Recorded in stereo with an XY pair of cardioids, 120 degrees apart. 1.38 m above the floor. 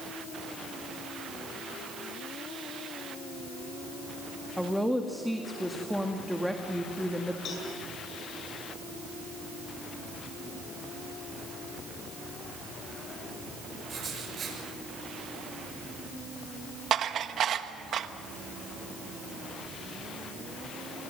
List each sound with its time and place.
4.6 s a woman speaking: 5° left, 1.9 m
7.5 s a cowbell: 55° left, 9.5 m
13.9 s writing: 35° right, 7 m
16.9 s dishes clattering: 55° right, 1.2 m